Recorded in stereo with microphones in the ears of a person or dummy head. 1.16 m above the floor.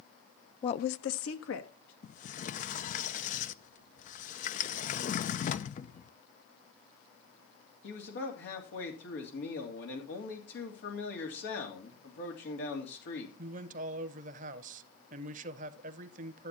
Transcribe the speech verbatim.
What was the secret? He was about halfway through his meal when an only too familiar sound approaching down the street. We went all over the house, and we shall have everything perfect.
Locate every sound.
0.6 s a woman speaking: 25° left (ahead or behind), 0.5 m; by 1.9 s 75° left (ahead or behind), 2.0 m
2.0 s a sliding door: 35° left (ahead or behind), 0.5 m
7.8 s a man speaking: 65° left (ahead or behind), 3 m
13.4 s a man speaking: 45° right (ahead or behind), 0.9 m